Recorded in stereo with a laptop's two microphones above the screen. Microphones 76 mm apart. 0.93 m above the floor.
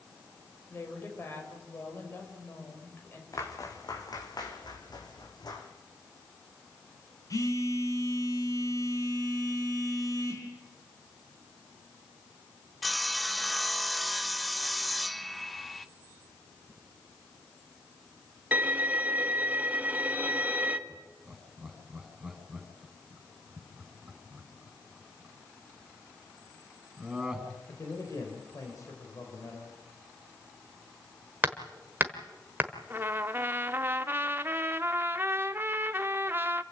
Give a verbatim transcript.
They were devout, as well and doth known, and okay, look again, we're playing circles above the metal.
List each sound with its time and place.
0.7 s a woman speaking: 35° left (ahead or behind), 5.5 m
3.3 s footsteps: 55° left (ahead or behind), 4.5 m; by 5.7 s 65° left (ahead or behind), 3.5 m
7.3 s a phone buzzing: 55° left (ahead or behind), 5.5 m
12.8 s sawing: centre (ahead or behind), 0.6 m
18.5 s a violin: 25° right (ahead or behind), 1.1 m
20.9 s laughter: 15° right (ahead or behind), 5 m
27.7 s a man speaking: 50° left (ahead or behind), 3.5 m
31.4 s hammering: 30° right (ahead or behind), 1.2 m
32.9 s a trumpet: 30° right (ahead or behind), 0.7 m